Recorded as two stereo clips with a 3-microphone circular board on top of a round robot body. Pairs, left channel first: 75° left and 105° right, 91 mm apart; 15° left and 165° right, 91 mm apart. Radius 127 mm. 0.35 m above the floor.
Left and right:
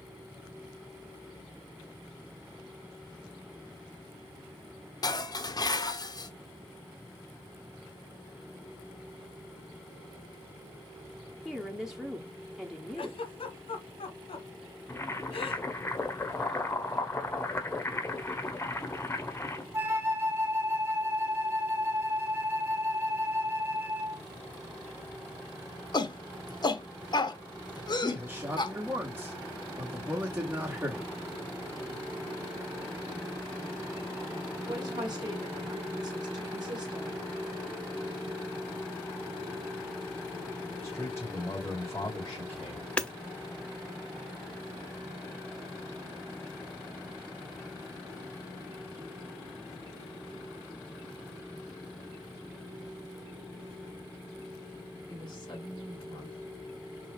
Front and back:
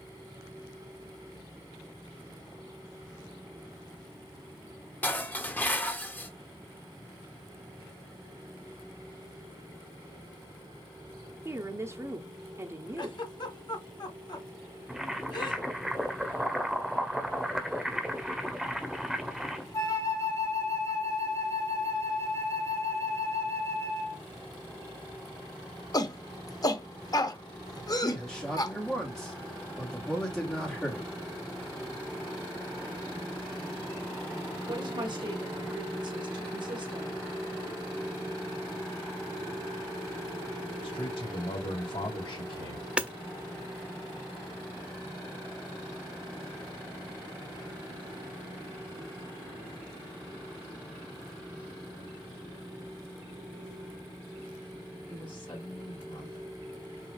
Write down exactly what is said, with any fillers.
Here in this room, and in you. He had shot her once, but the bullet did not hurt. What is my statement of consist to consist of? Straight to the mother and father she came. It was suddenly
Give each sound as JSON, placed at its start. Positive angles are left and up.
{"t": 5.0, "sound": "dishes clattering", "azimuth_deg": 75, "distance_m": 0.9}
{"t": 11.4, "sound": "a woman speaking", "azimuth_deg": 175, "distance_m": 0.9}
{"t": 13.0, "sound": "a giggle", "azimuth_deg": 55, "distance_m": 1.0}
{"t": 14.9, "sound": "boiling", "azimuth_deg": 110, "distance_m": 1.1}
{"t": 19.7, "sound": "a flute", "azimuth_deg": -40, "distance_m": 1.2}
{"t": 25.9, "sound": "a shout", "azimuth_deg": 50, "distance_m": 1.3}
{"t": 28.0, "sound": "a man speaking", "azimuth_deg": -65, "distance_m": 1.5}
{"t": 34.7, "sound": "a woman speaking", "azimuth_deg": -140, "distance_m": 2.5}
{"t": 40.8, "sound": "a man speaking", "azimuth_deg": 15, "distance_m": 2.5}
{"t": 43.0, "sound": "hammering", "azimuth_deg": 135, "distance_m": 1.1}
{"t": 55.1, "sound": "a woman speaking", "azimuth_deg": 35, "distance_m": 2.5}